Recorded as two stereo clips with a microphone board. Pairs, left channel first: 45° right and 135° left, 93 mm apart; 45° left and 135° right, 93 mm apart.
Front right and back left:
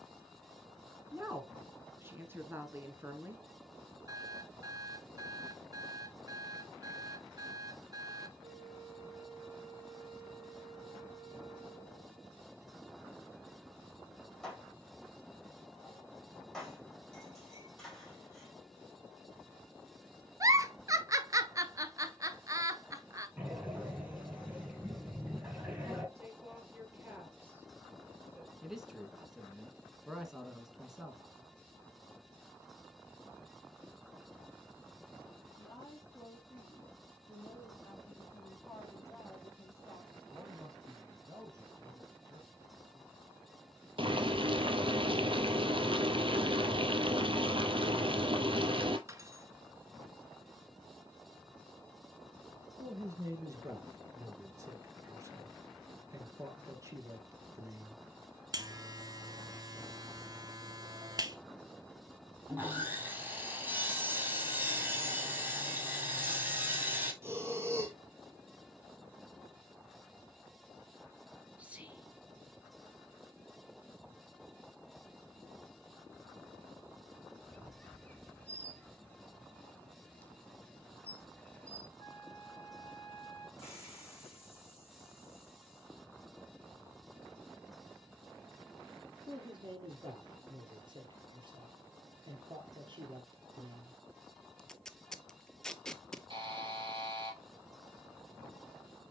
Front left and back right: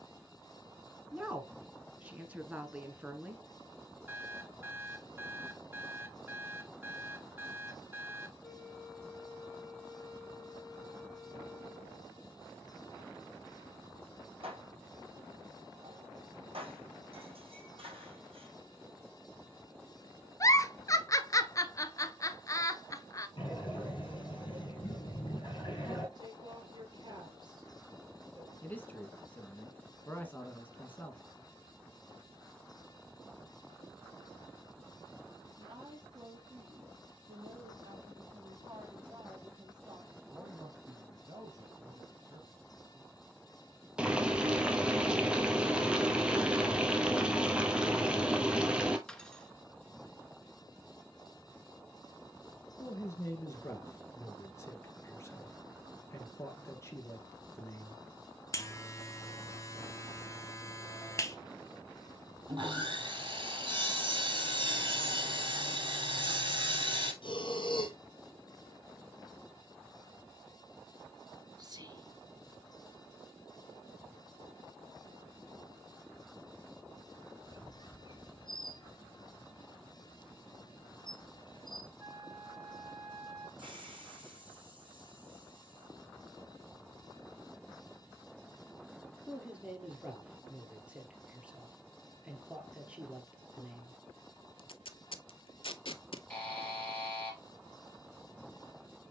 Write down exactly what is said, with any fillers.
"No," she answered loudly and firmly. It is true, said Renee, for I saw the host myself. Your eyes glow green. The nose might be becoming hard and dull because soft. One must be indulgent in the turkey. Well, his name is Ralph, Mildred said to herself, and thought that she liked the name. See. Well, his name is Ralph, Mildred said to herself, and thought that she liked the name.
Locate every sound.
1.1 s a woman speaking: 165° left, 1.5 m
4.1 s an alarm clock: 165° left, 0.7 m
8.4 s a flute: 125° left, 4 m
14.4 s dishes clattering: 125° right, 4 m
20.4 s a giggle: 90° left, 0.7 m
23.4 s breathing: 65° left, 3.5 m
26.1 s a woman speaking: 160° right, 3 m
28.6 s a man speaking: 60° left, 1.3 m
35.6 s a woman speaking: 100° right, 3.5 m
40.3 s a man speaking: 175° right, 3 m
44.0 s boiling: 145° left, 1.1 m
49.1 s cutlery clinking: 120° left, 1.0 m
52.8 s a man speaking: 95° left, 1.7 m
58.5 s a buzzer: 95° left, 0.9 m
62.5 s sawing: 155° right, 3 m
67.2 s breathing: 70° left, 1.3 m
71.6 s whispering: 155° right, 2.5 m
77.4 s a squeak: 30° left, 1.7 m
82.0 s a flute: 80° right, 3.5 m
83.6 s a hiss: 105° right, 4.5 m
89.3 s a man speaking: 150° left, 2.5 m
94.6 s tape being pulled: 40° left, 0.6 m
96.3 s a buzzer: 115° left, 3.5 m